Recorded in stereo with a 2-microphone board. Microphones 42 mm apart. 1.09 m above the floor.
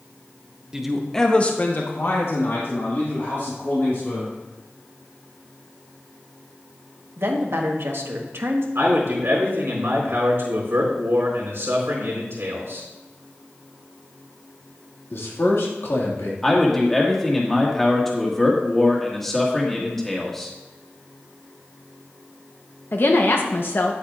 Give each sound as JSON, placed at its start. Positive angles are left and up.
{"t": 0.7, "sound": "a man speaking", "side_deg": -15, "distance_m": 1.1}
{"t": 7.2, "sound": "a woman speaking", "side_deg": -70, "distance_m": 1.3}
{"t": 8.8, "sound": "a man speaking", "side_deg": -70, "distance_m": 4.0}
{"t": 15.1, "sound": "a man speaking", "side_deg": 75, "distance_m": 2.0}
{"t": 16.4, "sound": "a man speaking", "side_deg": 5, "distance_m": 1.9}
{"t": 22.9, "sound": "a woman speaking", "side_deg": 60, "distance_m": 0.9}